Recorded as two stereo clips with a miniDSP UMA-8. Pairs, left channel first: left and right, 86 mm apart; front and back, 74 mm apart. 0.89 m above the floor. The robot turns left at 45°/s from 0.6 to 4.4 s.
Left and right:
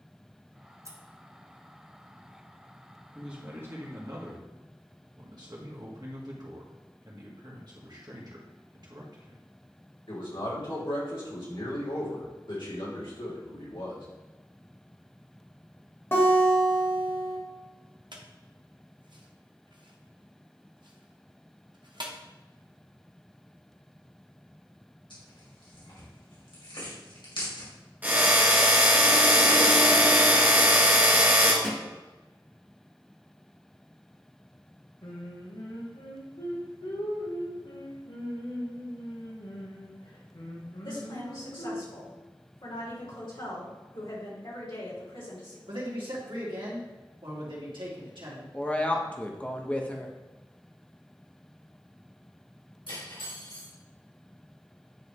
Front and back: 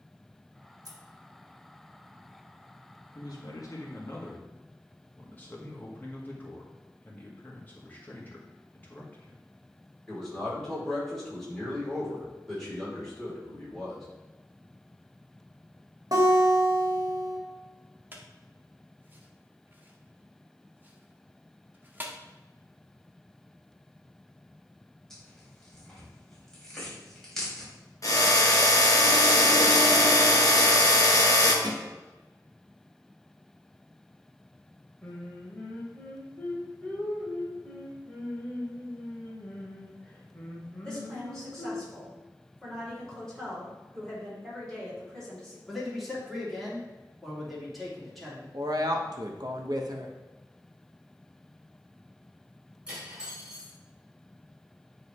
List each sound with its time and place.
0.8 s scissors: 145° right, 1.1 m; by 1.0 s 150° right, 1.1 m
3.1 s a man speaking: 5° right, 1.6 m; by 9.4 s 65° right, 1.6 m
10.1 s a man speaking: 85° left, 3 m
16.1 s a guitar: 150° left, 1.6 m
18.1 s a squeak: 115° right, 0.8 m
25.1 s tearing paper: 85° left, 2.5 m
28.0 s a drill: 25° right, 1.1 m
31.6 s a thud: straight behind, 0.9 m
35.0 s singing: 75° left, 1.5 m
40.9 s a woman speaking: 80° left, 3 m
45.7 s a man speaking: 90° right, 2 m
48.5 s a woman speaking: 165° left, 0.9 m
52.9 s cutlery clinking: 105° left, 2.5 m